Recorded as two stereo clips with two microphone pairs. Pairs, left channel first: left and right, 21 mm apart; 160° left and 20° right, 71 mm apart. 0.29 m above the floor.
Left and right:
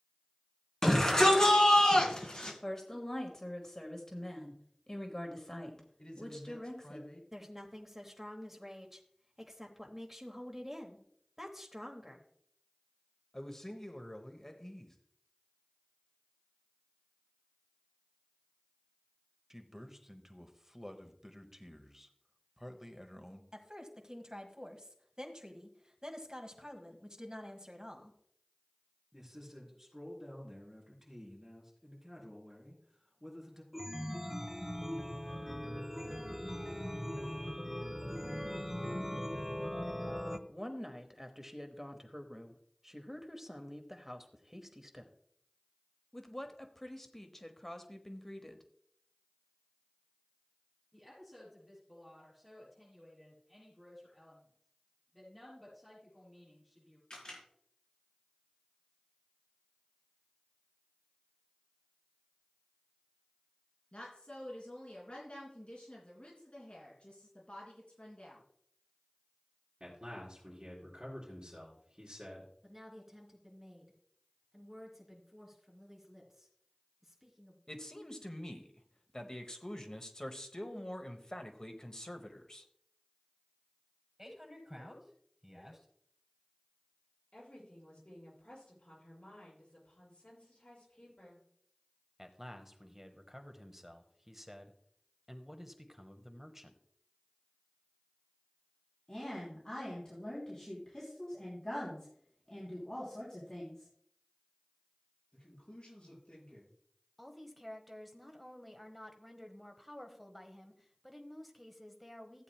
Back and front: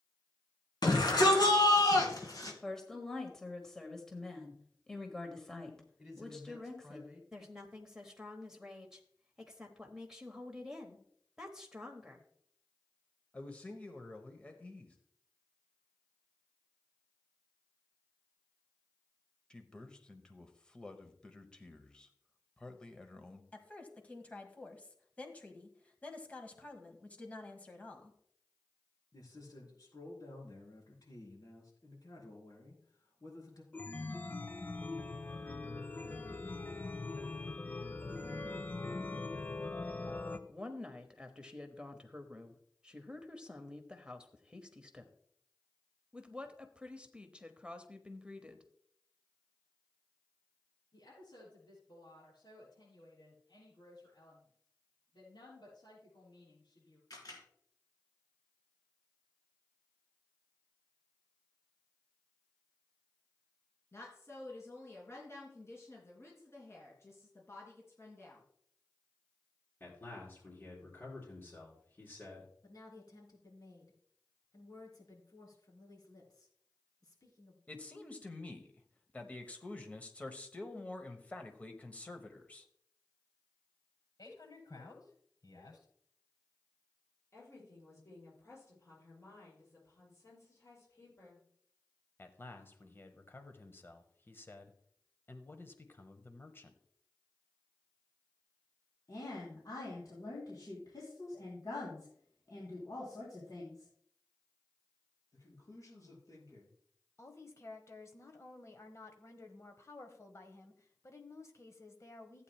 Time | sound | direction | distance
0.8 | a shout | 150° left | 3 m
2.6 | a woman speaking | 90° left | 1.5 m
6.0 | a man speaking | 70° left | 2 m
7.3 | a woman speaking | 80° right | 1.2 m
13.3 | a man speaking | 125° left | 1.2 m
19.5 | a man speaking | 135° right | 1.1 m
23.5 | a woman speaking | 135° right | 1.8 m
29.1 | a man speaking | 170° right | 4 m
33.7 | a chime | 155° right | 0.7 m
40.5 | a woman speaking | 70° right | 1.0 m
46.1 | a woman speaking | 25° left | 0.9 m
50.9 | a woman speaking | 175° left | 6 m
57.1 | a camera shutter | 135° left | 4 m
63.9 | a woman speaking | 110° left | 3 m
69.8 | a man speaking | 145° right | 3.5 m
72.6 | a woman speaking | 170° right | 3.5 m
77.7 | a man speaking | 105° left | 1.2 m
84.2 | a man speaking | 170° right | 7.5 m
87.3 | a woman speaking | 115° left | 7 m
92.2 | a man speaking | 155° right | 1.1 m
99.1 | a woman speaking | 140° left | 3 m
105.3 | a man speaking | 120° left | 5.5 m
107.2 | a woman speaking | straight behind | 1.3 m